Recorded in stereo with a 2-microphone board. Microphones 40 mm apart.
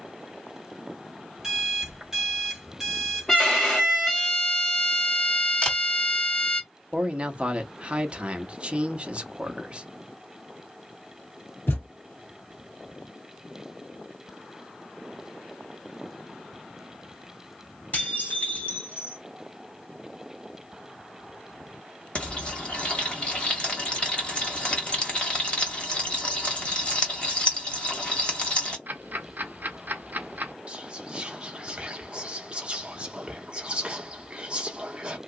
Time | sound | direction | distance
1.4 | an alarm clock | 10° right (ahead or behind) | 1.5 m
3.3 | a violin | 15° left (ahead or behind) | 1.8 m
5.6 | a camera shutter | 25° left (ahead or behind) | 2 m
6.9 | a man speaking | 30° right (ahead or behind) | 0.8 m
11.7 | a thud | 70° left (ahead or behind) | 1.0 m
17.9 | dishes clattering | 40° left (ahead or behind) | 1.9 m
22.1 | frying | 30° left (ahead or behind) | 1.5 m
28.9 | ticking | 50° right (ahead or behind) | 0.8 m
30.7 | whispering | 25° right (ahead or behind) | 0.6 m